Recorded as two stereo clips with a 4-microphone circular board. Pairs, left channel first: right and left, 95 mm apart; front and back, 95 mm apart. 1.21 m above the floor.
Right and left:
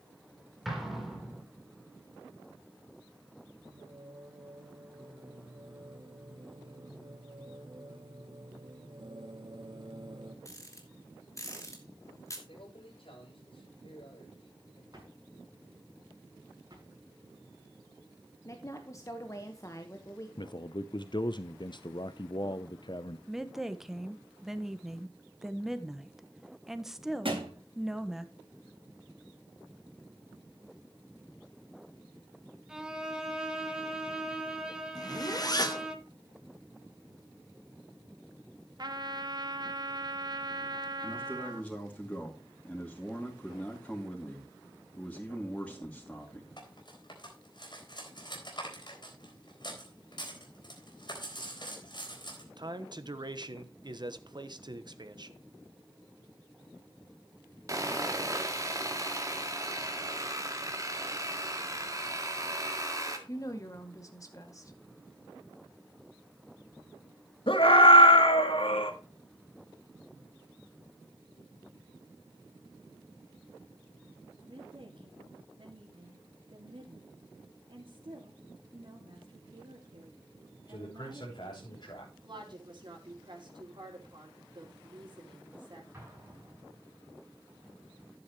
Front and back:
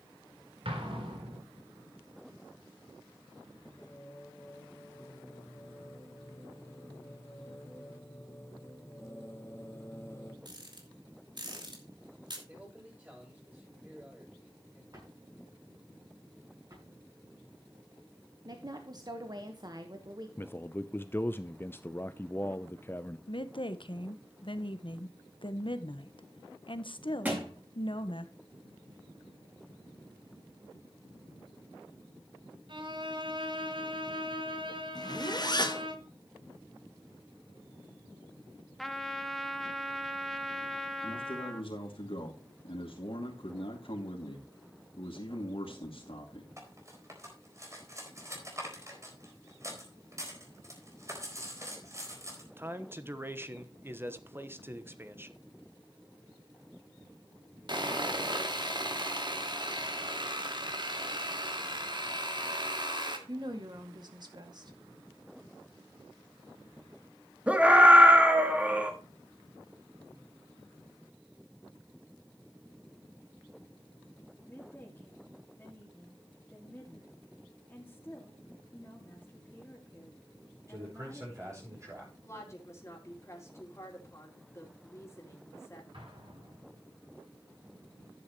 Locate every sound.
0.7 s an explosion: straight behind, 3.5 m
3.6 s singing: 60° left, 2.5 m
10.4 s a rattle: 145° right, 2.5 m
12.5 s a man speaking: 105° right, 6.5 m
14.9 s a drawer: 135° left, 6 m
18.4 s a woman speaking: 140° right, 1.2 m
20.4 s a man speaking: 65° right, 0.5 m
23.3 s a woman speaking: 5° left, 1.1 m
27.2 s a thud: 110° left, 4 m
32.7 s a violin: 170° left, 1.7 m
35.0 s a zipper: 45° right, 1.2 m
38.8 s a trumpet: 85° left, 1.0 m
41.0 s a man speaking: 10° right, 2.5 m
46.6 s cutlery clinking: 125° right, 4 m
52.6 s a man speaking: 120° left, 1.1 m
57.7 s sawing: 145° left, 1.8 m
63.3 s a woman speaking: 140° right, 2 m
67.5 s a scream: 105° right, 1.8 m
74.5 s a woman speaking: 70° left, 2 m
80.7 s a man speaking: 125° right, 5 m
82.2 s a woman speaking: 60° left, 2.5 m
85.9 s an explosion: 155° left, 7.5 m